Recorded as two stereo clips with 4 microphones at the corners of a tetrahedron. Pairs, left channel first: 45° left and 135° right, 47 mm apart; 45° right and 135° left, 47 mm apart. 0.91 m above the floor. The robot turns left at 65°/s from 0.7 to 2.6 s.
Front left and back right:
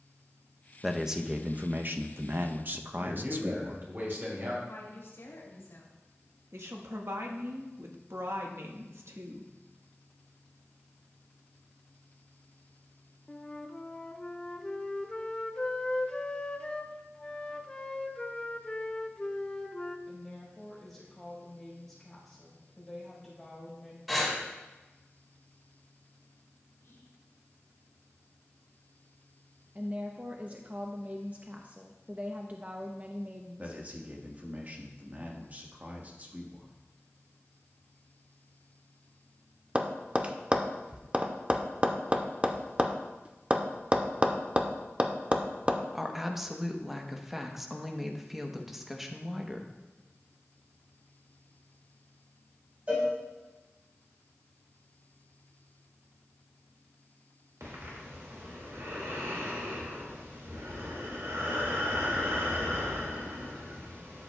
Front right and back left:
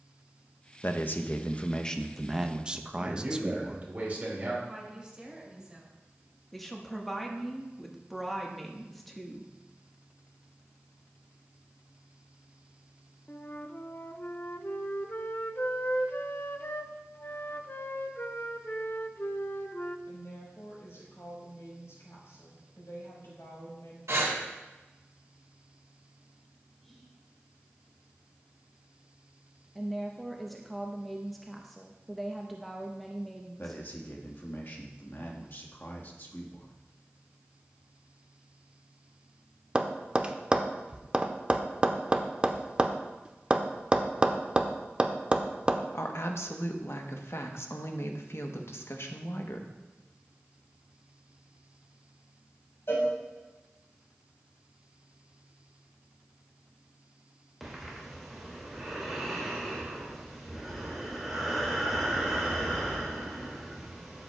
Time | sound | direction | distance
0.8 | a man speaking | 45° right | 0.6 m
3.0 | a man speaking | 170° right | 3.5 m
4.6 | a woman speaking | 65° left | 3 m
6.5 | a woman speaking | 130° right | 1.2 m
13.3 | a flute | 20° right | 0.6 m
20.1 | a woman speaking | 35° right | 4.5 m
24.1 | breathing | 140° left | 1.8 m
26.8 | whispering | 40° left | 3.5 m
29.8 | a woman speaking | 130° right | 0.6 m
33.6 | a man speaking | 80° right | 1.3 m
39.8 | tapping | 175° right | 0.6 m
45.9 | a woman speaking | 50° right | 0.9 m
52.9 | a cowbell | 70° right | 4.5 m
57.6 | breathing | 140° right | 2 m